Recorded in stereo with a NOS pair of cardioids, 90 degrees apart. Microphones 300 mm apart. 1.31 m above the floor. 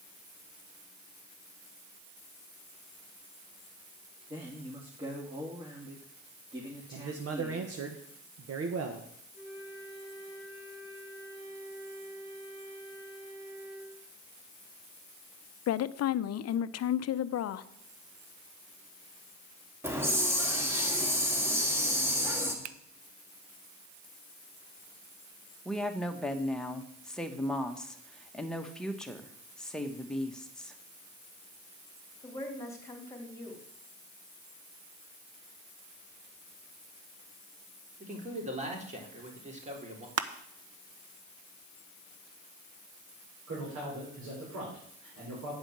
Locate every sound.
4.3 s a man speaking: 15° right, 2.5 m
6.9 s a man speaking: 50° right, 1.2 m
9.3 s a flute: 45° right, 5 m
15.7 s a woman speaking: 55° left, 0.6 m
19.8 s a hiss: 10° right, 1.9 m
22.6 s a finger snap: 65° right, 0.5 m
25.6 s a woman speaking: straight ahead, 1.5 m
32.2 s a woman speaking: 10° left, 3 m
38.0 s a man speaking: 20° right, 3.5 m
40.2 s crushing: 55° right, 0.9 m
43.5 s a man speaking: 70° right, 5.5 m